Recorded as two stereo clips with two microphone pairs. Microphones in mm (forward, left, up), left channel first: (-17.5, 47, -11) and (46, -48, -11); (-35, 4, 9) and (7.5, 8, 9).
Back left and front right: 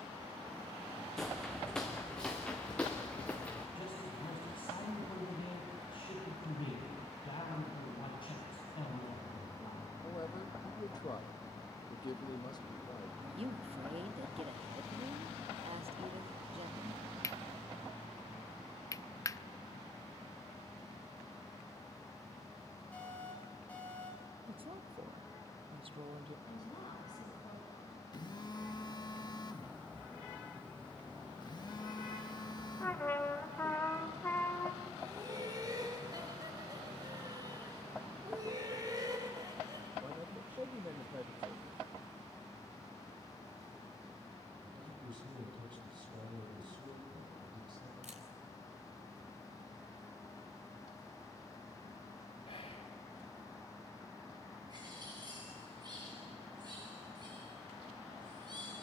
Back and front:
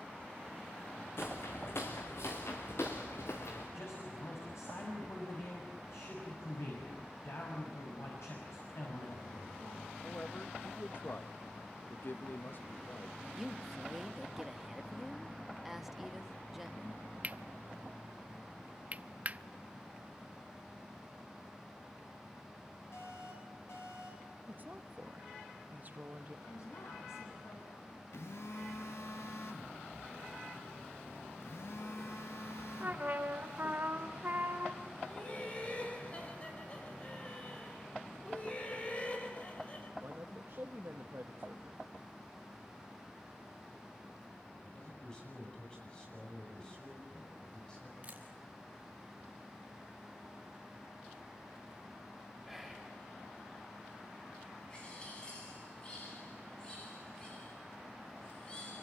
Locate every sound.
1.2 s footsteps: 150° right, 3.5 m; by 3.6 s 160° right, 5.5 m
3.8 s a man speaking: 170° left, 6 m
10.0 s a man speaking: 165° left, 1.2 m
13.2 s a woman speaking: 80° right, 1.4 m
17.2 s cutlery clinking: 60° left, 0.5 m
22.9 s an alarm: 160° right, 8.5 m
24.5 s a woman speaking: 35° right, 1.2 m
26.4 s a woman speaking: 175° left, 9.5 m
28.1 s a phone buzzing: 175° left, 1.3 m
32.8 s a trumpet: 50° left, 2.5 m
35.0 s laughter: 110° right, 5.5 m
40.0 s a man speaking: 15° left, 1.2 m
44.6 s a man speaking: 100° right, 7 m
48.0 s a camera shutter: 55° right, 3.5 m
52.5 s whispering: 100° left, 3 m
54.7 s a bird: 105° right, 9.5 m